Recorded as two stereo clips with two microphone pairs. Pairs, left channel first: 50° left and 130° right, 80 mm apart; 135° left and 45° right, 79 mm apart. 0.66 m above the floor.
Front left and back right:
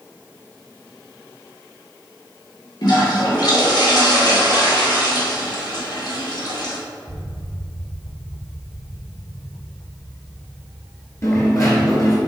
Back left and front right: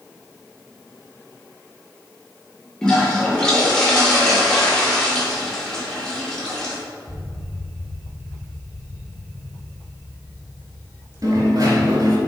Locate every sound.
2.8 s a toilet flushing: 60° left, 2 m
7.1 s an explosion: 125° left, 2.5 m
11.2 s a dropped coin: straight ahead, 2 m